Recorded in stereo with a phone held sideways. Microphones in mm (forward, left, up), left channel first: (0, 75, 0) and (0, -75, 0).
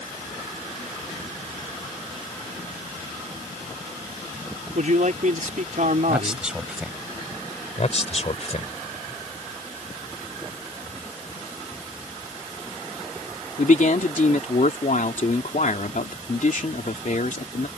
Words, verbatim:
Would you like me to speak to our Mahdi? That's the sort of thing. That's the sort of thing. We began to deem it worthwhile to inquire about the condition of affairs at the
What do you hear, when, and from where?
4.8 s a man speaking: 65° right (ahead or behind)
6.1 s a man speaking: 5° right (ahead or behind)
7.8 s a man speaking: 50° left (ahead or behind)
13.6 s a man speaking: 70° left (ahead or behind)